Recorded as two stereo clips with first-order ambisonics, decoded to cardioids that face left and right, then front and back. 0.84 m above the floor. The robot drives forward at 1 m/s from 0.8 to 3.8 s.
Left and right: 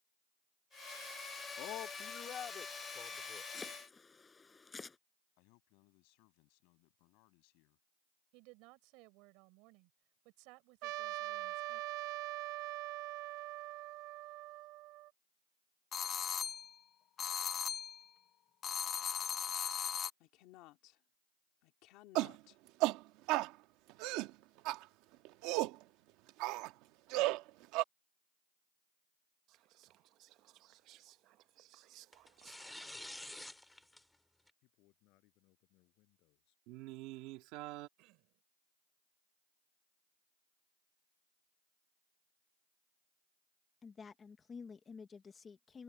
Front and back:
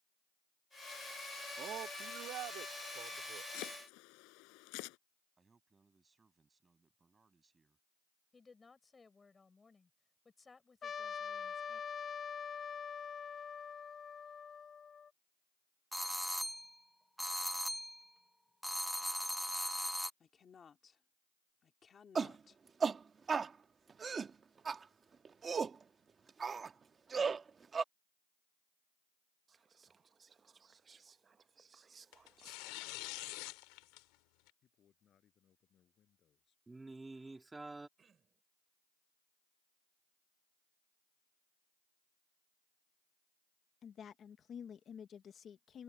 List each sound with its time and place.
1.6 s a man speaking: 125° left; by 3.4 s 160° left
3.5 s chopping: 15° left
5.4 s a man speaking: 105° left
8.3 s a woman speaking: 75° right
10.8 s a trumpet: 70° right
15.9 s a doorbell: 90° left
20.2 s a woman speaking: 65° left
22.1 s a shout: 110° right
29.5 s whispering: 115° right
32.1 s tearing paper: 5° left
34.6 s a man speaking: 60° left
36.7 s singing: 100° right
38.0 s throat clearing: 115° right
43.8 s a woman speaking: 35° left